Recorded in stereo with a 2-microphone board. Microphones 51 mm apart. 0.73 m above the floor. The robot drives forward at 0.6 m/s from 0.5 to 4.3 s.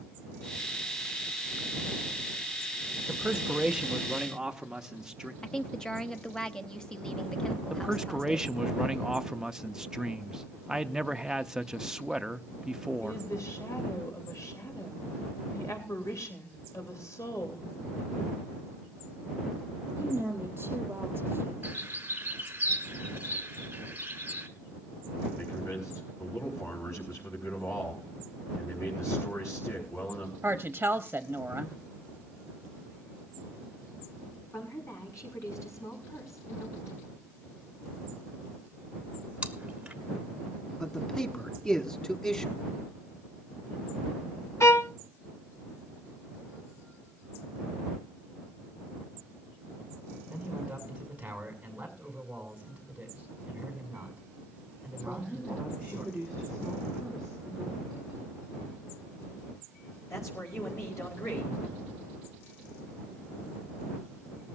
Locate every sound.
3.1 s a man speaking: 20° right (ahead or behind), 0.8 m; by 5.3 s 15° right (ahead or behind), 1.2 m
5.4 s a woman speaking: 10° left (ahead or behind), 0.7 m
7.7 s a man speaking: 15° right (ahead or behind), 0.5 m
13.0 s a woman speaking: 80° left, 2.5 m
20.0 s a woman speaking: 50° right (ahead or behind), 4 m
21.6 s a bird: 35° right (ahead or behind), 2 m
25.4 s a man speaking: 80° left, 4 m
30.4 s a woman speaking: 40° right (ahead or behind), 0.8 m
34.5 s a woman speaking: 85° left, 6 m
39.4 s chewing: 25° right (ahead or behind), 1.3 m
40.8 s a man speaking: 15° left (ahead or behind), 1.2 m
44.6 s a violin: 60° left (ahead or behind), 0.6 m
50.3 s a man speaking: 20° right (ahead or behind), 6 m
55.0 s a woman speaking: 5° left (ahead or behind), 5.5 m
60.1 s a man speaking: 75° left (ahead or behind), 4.5 m